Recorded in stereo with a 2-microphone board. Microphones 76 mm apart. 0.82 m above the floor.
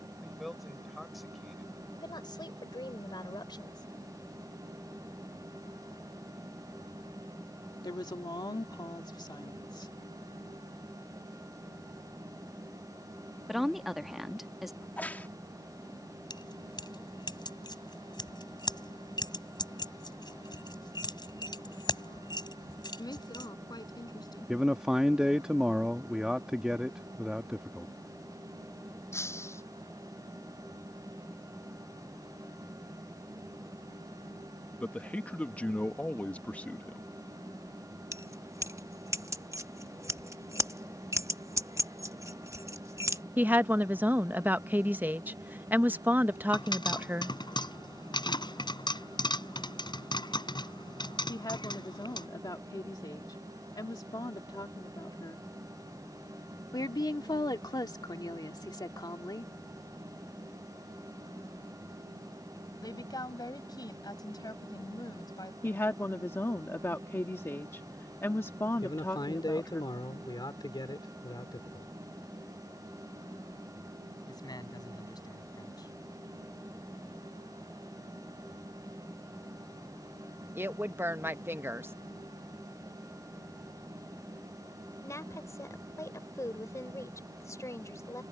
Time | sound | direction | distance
0.2 | a man speaking | centre (ahead or behind) | ?
1.9 | a woman speaking | 70° left (ahead or behind) | ?
7.8 | a woman speaking | 70° left (ahead or behind) | ?
13.5 | a woman speaking | 5° right (ahead or behind) | ?
14.8 | a crack | 20° left (ahead or behind) | ?
16.3 | keys jangling | 70° left (ahead or behind) | ?
23.0 | a woman speaking | 65° left (ahead or behind) | ?
24.5 | a man speaking | 10° right (ahead or behind) | ?
29.1 | breaking glass | 35° left (ahead or behind) | ?
34.8 | a man speaking | 20° left (ahead or behind) | ?
38.1 | keys jangling | 40° right (ahead or behind) | ?
43.4 | a woman speaking | 25° right (ahead or behind) | ?
46.5 | a pop | 80° left | ?
51.3 | a woman speaking | 65° left (ahead or behind) | ?
56.7 | a woman speaking | 65° left (ahead or behind) | ?
62.8 | a woman speaking | 60° left (ahead or behind) | ?
65.6 | a woman speaking | 35° left (ahead or behind) | ?
68.8 | a man speaking | 75° left (ahead or behind) | ?
74.3 | a man speaking | 60° left (ahead or behind) | ?
80.5 | a woman speaking | 30° right (ahead or behind) | ?
85.0 | a woman speaking | 40° left (ahead or behind) | ?